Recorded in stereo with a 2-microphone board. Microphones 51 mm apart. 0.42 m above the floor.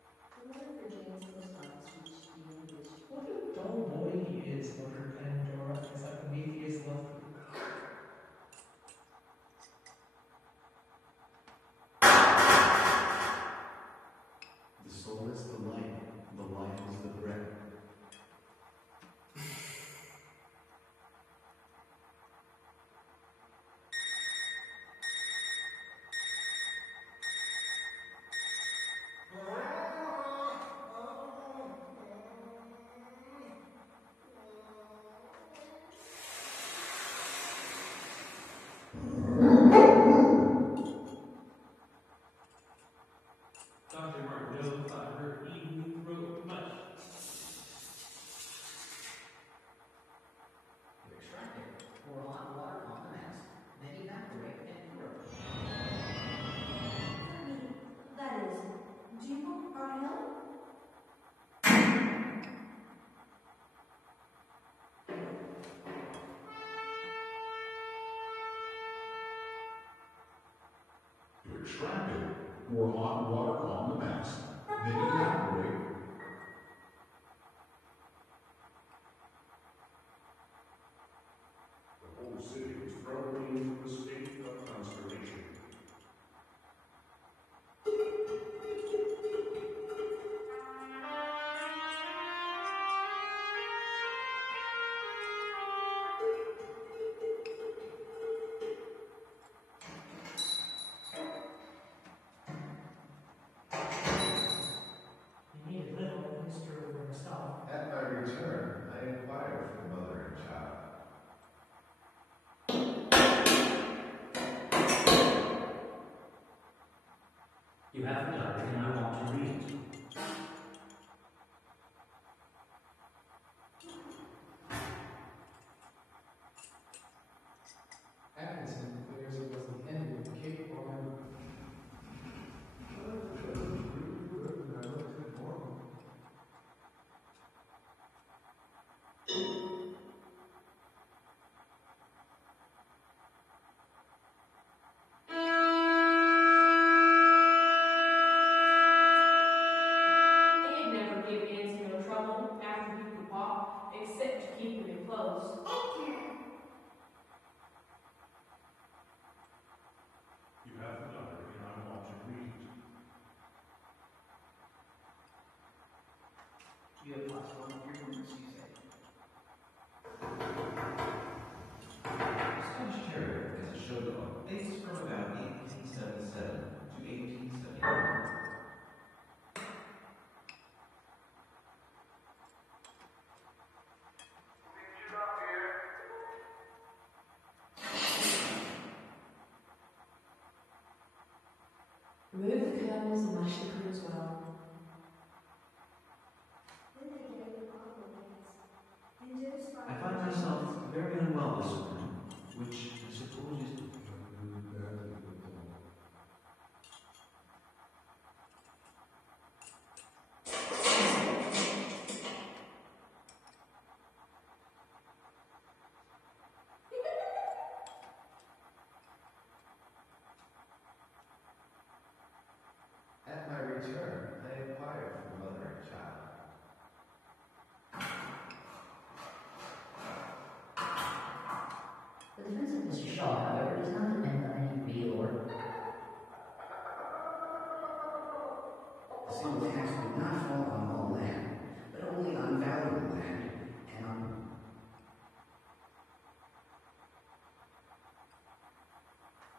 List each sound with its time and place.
0.3 s a woman speaking: 30° left (ahead or behind), 0.9 m
3.1 s a woman speaking: 40° left (ahead or behind), 1.7 m
7.3 s a sneeze: centre (ahead or behind), 0.9 m
12.0 s a clap: 40° right (ahead or behind), 0.7 m
14.8 s a man speaking: 25° left (ahead or behind), 0.9 m
19.3 s breathing: 10° right (ahead or behind), 0.6 m
23.9 s an alarm: 5° left (ahead or behind), 0.9 m
29.3 s crying: 55° left (ahead or behind), 1.3 m
36.0 s frying: 45° left (ahead or behind), 0.6 m
38.9 s a dog barking: 10° right (ahead or behind), 1.3 m
43.9 s a man speaking: 15° right (ahead or behind), 0.9 m
47.0 s a squeak: 45° left (ahead or behind), 1.2 m
51.0 s a man speaking: 45° left (ahead or behind), 1.6 m
55.2 s a phone ringing: 10° left (ahead or behind), 0.6 m
57.2 s a woman speaking: 10° right (ahead or behind), 1.6 m
61.6 s hammering: 50° left (ahead or behind), 1.9 m
65.1 s footsteps: 70° left (ahead or behind), 1.6 m; by 66.3 s 35° left (ahead or behind), 0.9 m
66.4 s a trumpet: 70° right (ahead or behind), 1.0 m
71.4 s a man speaking: 45° left (ahead or behind), 1.8 m
74.7 s laughter: 50° right (ahead or behind), 1.1 m
76.2 s a piano: centre (ahead or behind), 0.8 m
82.0 s a man speaking: 40° left (ahead or behind), 1.8 m
87.8 s dishes clattering: 35° left (ahead or behind), 1.6 m
90.5 s a trumpet: 55° left (ahead or behind), 1.8 m
96.2 s dishes clattering: centre (ahead or behind), 1.2 m
99.8 s a bell: 25° left (ahead or behind), 0.8 m
105.5 s a man speaking: 5° right (ahead or behind), 1.1 m
107.7 s a man speaking: 35° right (ahead or behind), 1.4 m
112.7 s hammering: 35° left (ahead or behind), 0.5 m
114.9 s breaking glass: 5° left (ahead or behind), 1.0 m
117.9 s a man speaking: 30° right (ahead or behind), 1.0 m
120.2 s a snare drum: 70° left (ahead or behind), 0.7 m
123.8 s a drawer: 70° left (ahead or behind), 1.3 m
128.3 s a man speaking: centre (ahead or behind), 1.8 m
131.2 s writing: 45° left (ahead or behind), 0.5 m
132.9 s a man speaking: 5° right (ahead or behind), 1.2 m
139.3 s a cowbell: 65° left (ahead or behind), 1.9 m
145.3 s a violin: 20° right (ahead or behind), 0.8 m
150.6 s a woman speaking: 25° left (ahead or behind), 1.1 m
155.7 s a child speaking: 35° right (ahead or behind), 0.7 m
160.6 s a man speaking: 25° left (ahead or behind), 0.8 m
167.0 s a man speaking: 20° left (ahead or behind), 1.2 m
170.0 s knocking: 15° left (ahead or behind), 0.7 m
172.6 s a man speaking: 15° left (ahead or behind), 1.9 m
177.8 s a piano: 40° left (ahead or behind), 2.0 m
179.6 s chopping: 10° left (ahead or behind), 0.5 m
184.7 s a man speaking: 15° right (ahead or behind), 0.7 m
187.8 s a sneeze: 25° left (ahead or behind), 1.0 m
192.3 s a woman speaking: 30° right (ahead or behind), 1.5 m
196.9 s a woman speaking: 35° right (ahead or behind), 1.0 m
199.9 s a man speaking: 15° left (ahead or behind), 0.7 m
203.8 s a man speaking: 40° right (ahead or behind), 1.2 m
210.5 s a rattle: 10° left (ahead or behind), 1.0 m
216.9 s a giggle: 25° left (ahead or behind), 1.0 m
223.2 s a man speaking: 20° left (ahead or behind), 0.9 m
227.9 s scissors: 10° right (ahead or behind), 1.7 m
232.4 s a man speaking: 40° left (ahead or behind), 1.6 m
235.5 s laughter: 50° left (ahead or behind), 1.2 m
239.2 s a man speaking: 5° left (ahead or behind), 1.9 m
244.2 s a cupboard door: 10° right (ahead or behind), 0.5 m